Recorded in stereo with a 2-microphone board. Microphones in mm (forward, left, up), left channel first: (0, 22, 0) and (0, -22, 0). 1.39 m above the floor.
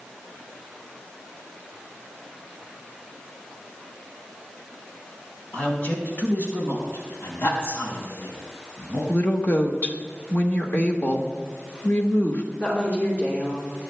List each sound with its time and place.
5.5 s a man speaking: 35° left (ahead or behind), 4 m; by 9.0 s 80° left, 5.5 m
9.1 s a woman speaking: 55° left (ahead or behind), 1.5 m
12.6 s a woman speaking: 50° left (ahead or behind), 6 m